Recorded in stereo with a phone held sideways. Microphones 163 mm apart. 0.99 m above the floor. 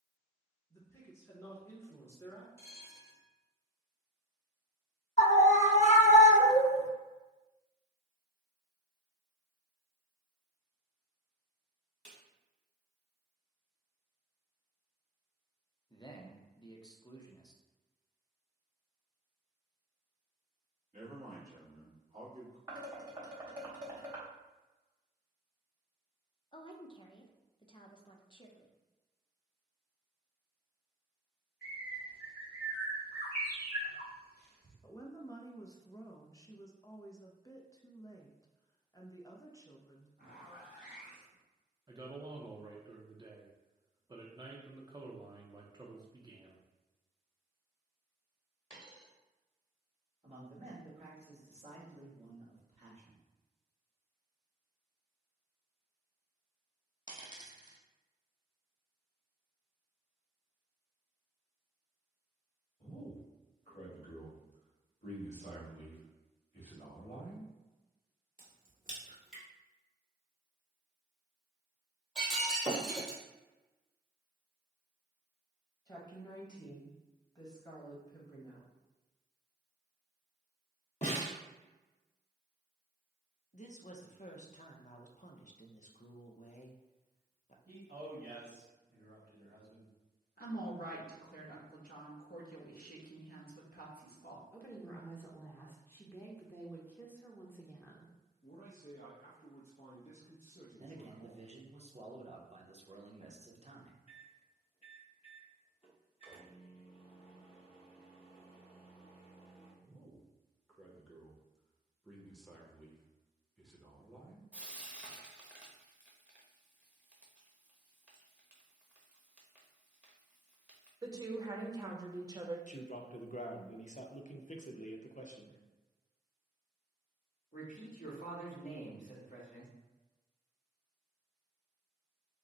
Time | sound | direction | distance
0.7 | a man speaking | 15° left (ahead or behind) | 0.9 m
2.6 | a bell | 15° right (ahead or behind) | 0.8 m
5.2 | a scream | 45° left (ahead or behind) | 0.7 m
12.1 | a snare drum | 10° left (ahead or behind) | 1.3 m
15.9 | a man speaking | 25° left (ahead or behind) | 0.7 m
20.9 | a man speaking | 50° right (ahead or behind) | 1.7 m
22.7 | dishes clattering | 25° right (ahead or behind) | 1.5 m
26.5 | a woman speaking | 30° left (ahead or behind) | 0.6 m
31.6 | a bird | 75° left (ahead or behind) | 1.4 m
34.8 | a woman speaking | 20° left (ahead or behind) | 0.6 m
40.2 | a zipper | 80° left | 2 m
41.9 | a man speaking | 25° right (ahead or behind) | 0.6 m
48.7 | a dropped coin | 30° left (ahead or behind) | 1.2 m
50.2 | a man speaking | 40° right (ahead or behind) | 1.8 m
57.1 | a dropped coin | 30° left (ahead or behind) | 1.2 m
62.8 | a man speaking | 45° left (ahead or behind) | 1.9 m
68.4 | a crack | 55° right (ahead or behind) | 1.8 m
72.2 | breaking glass | 30° right (ahead or behind) | 1.6 m
75.9 | a woman speaking | 25° left (ahead or behind) | 1.4 m
81.0 | a snare drum | 45° left (ahead or behind) | 1.6 m
83.5 | a woman speaking | 50° left (ahead or behind) | 0.6 m
87.7 | a man speaking | 75° right (ahead or behind) | 1.5 m
90.4 | a woman speaking | 65° left (ahead or behind) | 1.3 m
94.5 | a woman speaking | 10° left (ahead or behind) | 0.9 m
98.4 | a man speaking | 50° left (ahead or behind) | 0.7 m
100.8 | a man speaking | 40° right (ahead or behind) | 0.8 m
104.1 | a microwave | 35° left (ahead or behind) | 1.0 m
109.8 | a man speaking | centre (ahead or behind) | 0.9 m
114.5 | frying | 5° right (ahead or behind) | 1.0 m
121.0 | a woman speaking | 25° right (ahead or behind) | 0.7 m
122.7 | a man speaking | 50° left (ahead or behind) | 0.6 m
127.5 | a man speaking | 50° left (ahead or behind) | 1.4 m